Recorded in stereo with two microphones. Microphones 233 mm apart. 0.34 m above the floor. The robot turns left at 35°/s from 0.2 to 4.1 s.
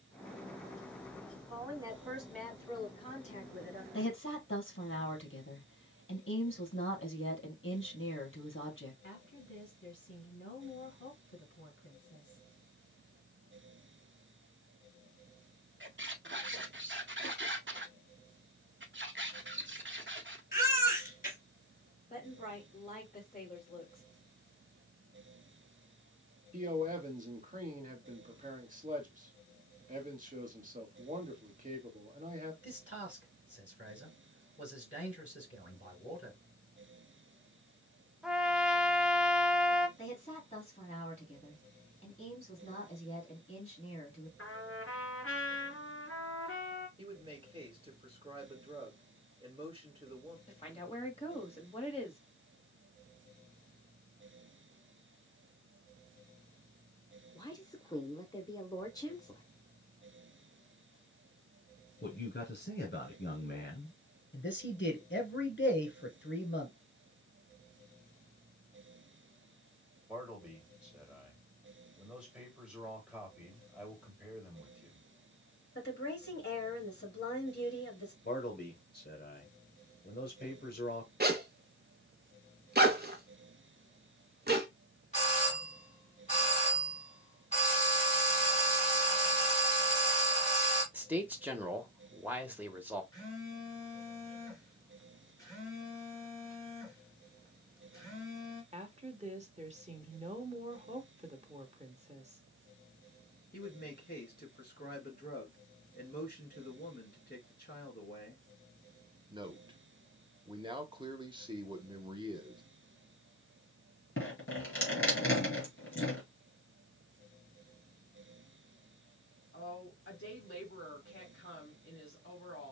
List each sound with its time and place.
1.5 s a woman speaking: 150° right, 2.5 m; by 3.8 s 125° left, 2.5 m
3.9 s a woman speaking: 55° left (ahead or behind), 2.5 m
9.0 s a woman speaking: 50° left (ahead or behind), 3.5 m
15.8 s a squeak: 55° right (ahead or behind), 0.6 m
20.5 s a baby crying: 35° left (ahead or behind), 2 m
22.1 s a woman speaking: 35° left (ahead or behind), 1.8 m
26.5 s a man speaking: 35° right (ahead or behind), 1.3 m
32.6 s a man speaking: 55° left (ahead or behind), 4 m
38.2 s a trumpet: 5° right (ahead or behind), 0.6 m
40.0 s a woman speaking: 25° left (ahead or behind), 2.5 m
44.4 s a trumpet: 60° left (ahead or behind), 3.5 m
47.0 s a man speaking: 20° right (ahead or behind), 1.4 m
50.5 s a woman speaking: 25° left (ahead or behind), 1.5 m
57.3 s a woman speaking: 15° left (ahead or behind), 0.9 m
62.0 s a man speaking: 45° left (ahead or behind), 1.2 m
64.3 s a man speaking: 50° left (ahead or behind), 1.7 m
70.1 s a man speaking: 5° right (ahead or behind), 1.8 m
75.8 s a woman speaking: 45° left (ahead or behind), 4 m
78.2 s a man speaking: 40° left (ahead or behind), 1.1 m
81.2 s a zipper: 45° right (ahead or behind), 0.9 m
85.1 s a doorbell: 30° left (ahead or behind), 2.5 m
90.9 s a man speaking: 10° right (ahead or behind), 0.9 m
93.1 s a phone buzzing: 15° left (ahead or behind), 2.0 m
98.7 s a woman speaking: 30° right (ahead or behind), 1.1 m
103.5 s a man speaking: 40° left (ahead or behind), 3.5 m
109.3 s a man speaking: 20° right (ahead or behind), 0.8 m
114.2 s dripping: 60° left (ahead or behind), 3 m
119.5 s a woman speaking: 50° left (ahead or behind), 2.5 m